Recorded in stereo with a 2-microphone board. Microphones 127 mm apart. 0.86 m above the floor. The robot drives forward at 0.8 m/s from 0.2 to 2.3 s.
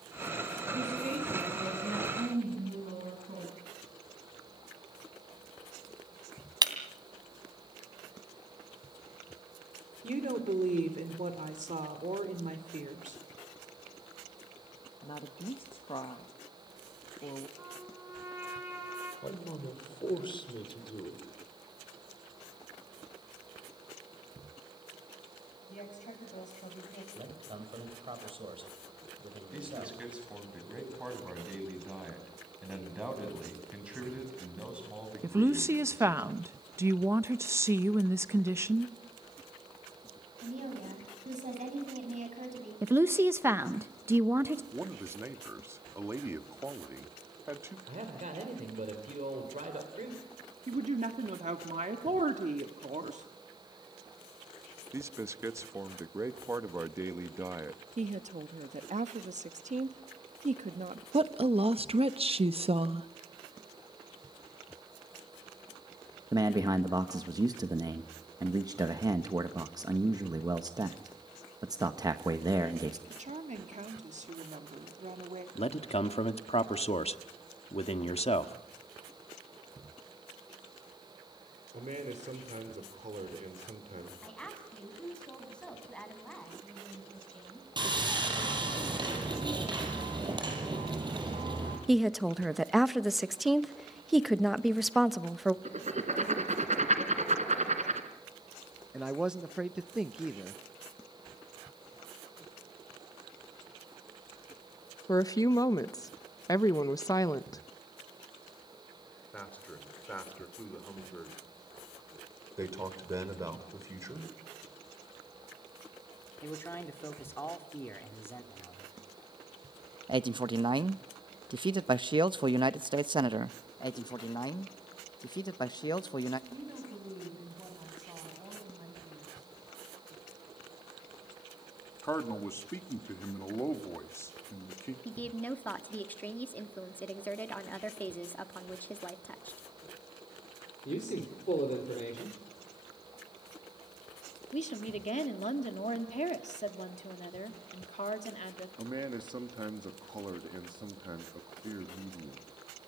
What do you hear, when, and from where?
0.7 s a woman speaking: 85° right, 10 m
6.6 s breaking glass: 35° right (ahead or behind), 2.5 m
10.0 s a woman speaking: 75° right (ahead or behind), 3 m
15.0 s a woman speaking: 45° left (ahead or behind), 1.2 m
17.6 s a trumpet: 20° right (ahead or behind), 5.5 m
19.2 s a man speaking: 40° left (ahead or behind), 4 m
25.7 s a woman speaking: 75° left (ahead or behind), 6 m
27.1 s a man speaking: 45° right (ahead or behind), 5 m
29.5 s a man speaking: 10° right (ahead or behind), 7 m
35.2 s a woman speaking: 20° right (ahead or behind), 0.8 m
40.4 s a woman speaking: 80° right, 6.5 m
42.8 s a woman speaking: 20° right (ahead or behind), 0.7 m
44.7 s a man speaking: 20° right (ahead or behind), 1.2 m
47.9 s a man speaking: 80° right, 3.5 m
50.7 s a woman speaking: 70° right (ahead or behind), 1.6 m
54.9 s a man speaking: 20° right (ahead or behind), 0.9 m
58.0 s a woman speaking: 70° right (ahead or behind), 0.9 m
61.1 s a woman speaking: 50° right (ahead or behind), 0.9 m
66.3 s a man speaking: 30° right (ahead or behind), 1.2 m
73.1 s a woman speaking: 70° right (ahead or behind), 2.0 m
75.5 s a man speaking: 55° left (ahead or behind), 1.3 m
81.7 s a man speaking: 70° right (ahead or behind), 3 m
84.2 s a woman speaking: 5° left (ahead or behind), 5.5 m
87.8 s sawing: 40° right (ahead or behind), 4.5 m
91.9 s a woman speaking: centre (ahead or behind), 0.8 m
95.7 s writing: 75° right (ahead or behind), 2 m
98.9 s a man speaking: 5° right (ahead or behind), 0.5 m
105.1 s a woman speaking: 30° left (ahead or behind), 0.6 m
109.3 s a man speaking: 10° left (ahead or behind), 3.5 m
112.6 s a man speaking: 25° right (ahead or behind), 3 m
116.4 s a man speaking: 20° left (ahead or behind), 1.9 m
120.1 s a man speaking: 40° right (ahead or behind), 0.5 m
123.8 s a man speaking: 35° left (ahead or behind), 0.7 m
126.5 s a woman speaking: 30° right (ahead or behind), 6 m
132.0 s a man speaking: 20° left (ahead or behind), 1.6 m
135.1 s a woman speaking: 15° left (ahead or behind), 1.4 m
140.8 s a man speaking: 70° left (ahead or behind), 3 m
144.5 s a woman speaking: 70° left (ahead or behind), 1.8 m
148.8 s a man speaking: 35° right (ahead or behind), 1.4 m